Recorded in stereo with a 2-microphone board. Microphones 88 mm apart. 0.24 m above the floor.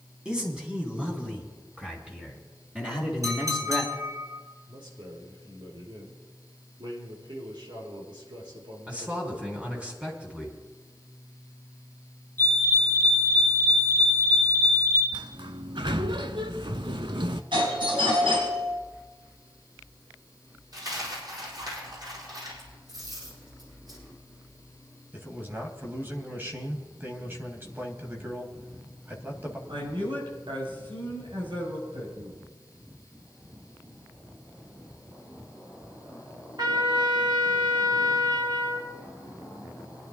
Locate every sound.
0.2 s a man speaking: 10° right (ahead or behind), 2 m; by 3.9 s 15° right (ahead or behind), 3.5 m
3.2 s a clink: 45° right (ahead or behind), 5 m
4.7 s a man speaking: 65° right (ahead or behind), 5 m
8.9 s a man speaking: 15° right (ahead or behind), 2.5 m
12.4 s a fire alarm: 25° left (ahead or behind), 2 m
15.1 s a sliding door: 70° right (ahead or behind), 0.6 m
17.5 s a doorbell: 70° right (ahead or behind), 6.5 m
20.7 s a dropped coin: 50° right (ahead or behind), 5.5 m
25.1 s a man speaking: 25° right (ahead or behind), 1.3 m
29.7 s a man speaking: 75° right (ahead or behind), 6 m
36.6 s a trumpet: 55° right (ahead or behind), 3.5 m